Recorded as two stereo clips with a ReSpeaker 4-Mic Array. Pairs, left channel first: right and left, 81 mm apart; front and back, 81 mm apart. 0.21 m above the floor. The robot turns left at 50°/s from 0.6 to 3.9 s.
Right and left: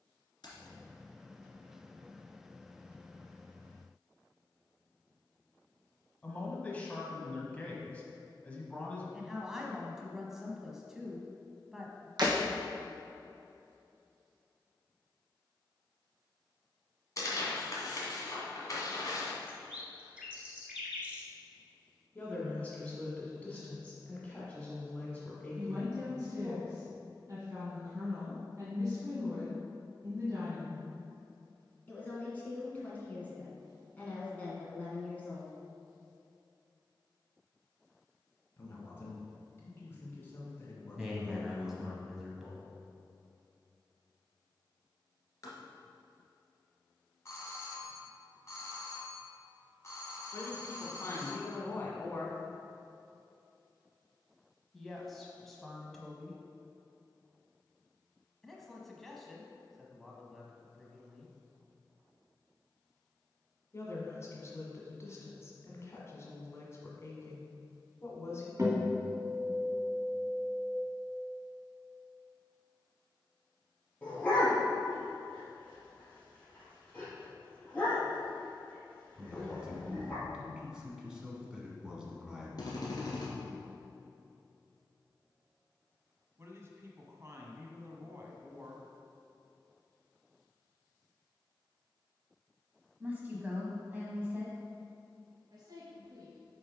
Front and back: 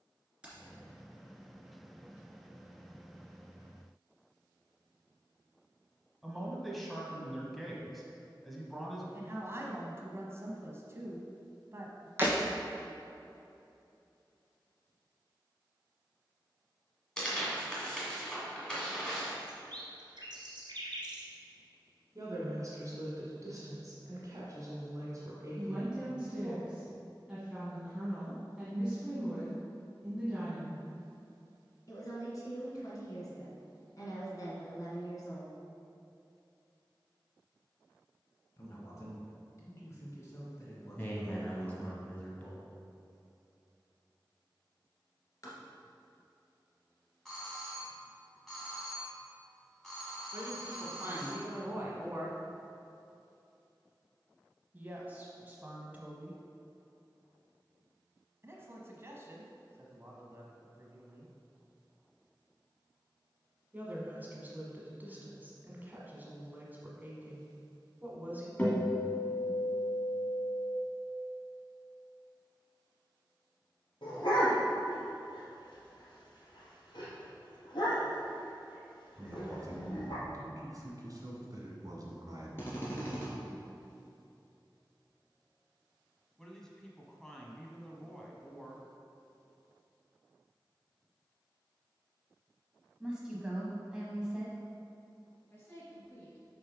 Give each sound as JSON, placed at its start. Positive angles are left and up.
{"t": 0.4, "sound": "keys jangling", "azimuth_deg": -105, "distance_m": 2.0}
{"t": 6.2, "sound": "a man speaking", "azimuth_deg": -85, "distance_m": 1.1}
{"t": 9.1, "sound": "a woman speaking", "azimuth_deg": 170, "distance_m": 1.1}
{"t": 12.2, "sound": "breaking glass", "azimuth_deg": 120, "distance_m": 2.5}
{"t": 17.2, "sound": "tearing paper", "azimuth_deg": -75, "distance_m": 2.0}
{"t": 19.4, "sound": "a bird", "azimuth_deg": 165, "distance_m": 1.5}
{"t": 22.1, "sound": "a woman speaking", "azimuth_deg": -160, "distance_m": 1.5}
{"t": 25.6, "sound": "a woman speaking", "azimuth_deg": 105, "distance_m": 2.0}
{"t": 31.9, "sound": "a woman speaking", "azimuth_deg": -25, "distance_m": 2.0}
{"t": 38.6, "sound": "a man speaking", "azimuth_deg": -40, "distance_m": 2.0}
{"t": 41.0, "sound": "a man speaking", "azimuth_deg": 10, "distance_m": 1.0}
{"t": 45.4, "sound": "tapping", "azimuth_deg": -45, "distance_m": 1.7}
{"t": 47.2, "sound": "a doorbell", "azimuth_deg": -80, "distance_m": 1.8}
{"t": 50.3, "sound": "a woman speaking", "azimuth_deg": -135, "distance_m": 1.4}
{"t": 54.7, "sound": "a woman speaking", "azimuth_deg": -175, "distance_m": 1.0}
{"t": 58.4, "sound": "a man speaking", "azimuth_deg": -175, "distance_m": 1.1}
{"t": 63.7, "sound": "a woman speaking", "azimuth_deg": -120, "distance_m": 1.5}
{"t": 68.6, "sound": "a guitar", "azimuth_deg": 65, "distance_m": 2.0}
{"t": 74.0, "sound": "a dog barking", "azimuth_deg": -20, "distance_m": 2.5}
{"t": 79.2, "sound": "a man speaking", "azimuth_deg": 165, "distance_m": 1.6}
{"t": 82.6, "sound": "a drill", "azimuth_deg": -60, "distance_m": 1.9}
{"t": 86.4, "sound": "a woman speaking", "azimuth_deg": 80, "distance_m": 1.1}
{"t": 93.0, "sound": "a woman speaking", "azimuth_deg": 120, "distance_m": 1.0}
{"t": 95.5, "sound": "a woman speaking", "azimuth_deg": 75, "distance_m": 1.7}